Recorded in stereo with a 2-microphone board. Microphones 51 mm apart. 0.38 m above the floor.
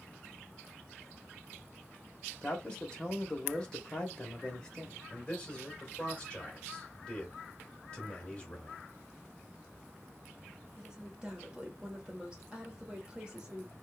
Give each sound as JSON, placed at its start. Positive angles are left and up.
{"t": 2.4, "sound": "a man speaking", "side_deg": 15, "distance_m": 1.0}
{"t": 5.1, "sound": "a man speaking", "side_deg": 15, "distance_m": 1.8}
{"t": 10.8, "sound": "a woman speaking", "side_deg": -20, "distance_m": 1.4}